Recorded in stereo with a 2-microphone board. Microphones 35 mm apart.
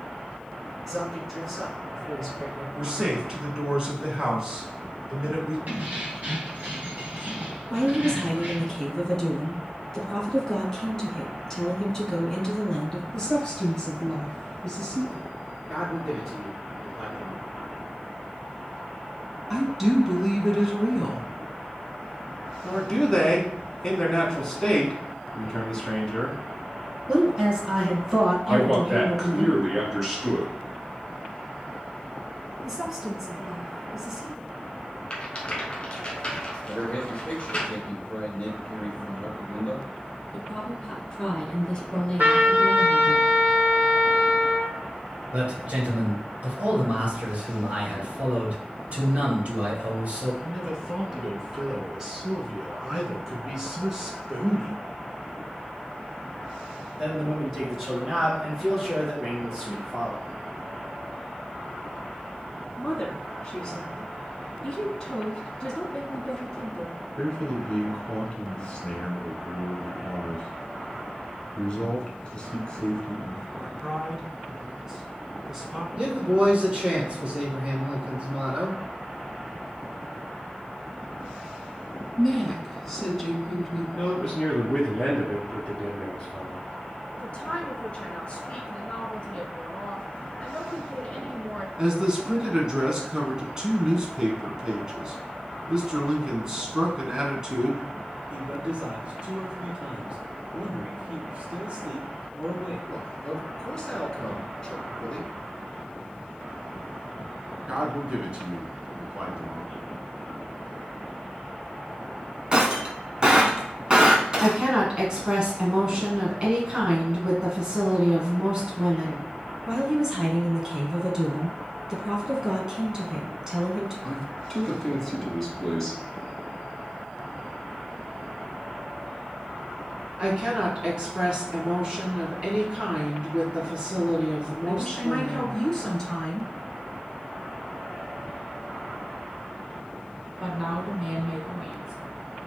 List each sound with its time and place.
0.9 s a man speaking: centre (ahead or behind), 1.5 m
2.8 s a man speaking: 25° right (ahead or behind), 1.9 m
5.7 s keys jangling: 55° right (ahead or behind), 2 m
7.7 s a woman speaking: 15° left (ahead or behind), 1.7 m
13.1 s a woman speaking: 20° left (ahead or behind), 1.9 m
15.7 s a man speaking: 5° right (ahead or behind), 2 m
19.5 s a woman speaking: 10° right (ahead or behind), 1.3 m
22.6 s a man speaking: 15° left (ahead or behind), 1.2 m
27.1 s a woman speaking: 25° right (ahead or behind), 1.2 m
28.5 s a man speaking: 5° right (ahead or behind), 1.7 m
32.6 s a woman speaking: 15° right (ahead or behind), 1.2 m
35.1 s a rattle: 30° left (ahead or behind), 1.5 m
36.7 s a man speaking: 30° left (ahead or behind), 1.4 m
40.3 s a woman speaking: 20° left (ahead or behind), 1.9 m
42.2 s a trumpet: 65° right (ahead or behind), 1.4 m
45.3 s a man speaking: 50° right (ahead or behind), 1.9 m
50.4 s a man speaking: 15° right (ahead or behind), 1.6 m
57.0 s a man speaking: 10° right (ahead or behind), 2 m
62.8 s a woman speaking: 20° left (ahead or behind), 1.1 m
67.2 s a man speaking: 30° left (ahead or behind), 1.4 m
73.6 s a man speaking: 10° right (ahead or behind), 1.0 m
76.0 s a man speaking: 35° right (ahead or behind), 2 m
82.2 s a woman speaking: 5° left (ahead or behind), 1.2 m
83.9 s a man speaking: 10° left (ahead or behind), 1.3 m
87.1 s a woman speaking: 35° left (ahead or behind), 1.4 m
91.8 s a man speaking: 20° right (ahead or behind), 1.1 m
98.3 s a man speaking: 35° right (ahead or behind), 1.8 m
102.9 s a man speaking: 20° left (ahead or behind), 1.2 m
107.7 s a man speaking: 35° right (ahead or behind), 1.3 m
112.5 s breaking glass: 25° right (ahead or behind), 0.8 m
114.4 s a woman speaking: 25° right (ahead or behind), 1.1 m
119.7 s a woman speaking: 15° right (ahead or behind), 1.0 m
124.0 s a man speaking: 5° left (ahead or behind), 1.3 m
130.2 s a woman speaking: 35° right (ahead or behind), 2.0 m
134.7 s a woman speaking: 20° left (ahead or behind), 1.6 m
140.4 s a woman speaking: 15° right (ahead or behind), 1.4 m